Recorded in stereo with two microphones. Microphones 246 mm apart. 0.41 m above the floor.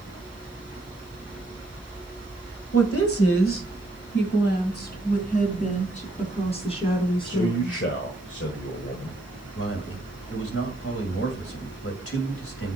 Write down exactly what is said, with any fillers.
What this is, he glanced with head bent across the shadowy stones. So you shall, said the old woman. Gladly. It was not polymorphism, but two distinct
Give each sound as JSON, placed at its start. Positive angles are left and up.
{"t": 2.7, "sound": "a woman speaking", "side_deg": 65, "distance_m": 1.9}
{"t": 7.2, "sound": "a man speaking", "side_deg": 45, "distance_m": 1.5}
{"t": 9.6, "sound": "a man speaking", "side_deg": 60, "distance_m": 2.5}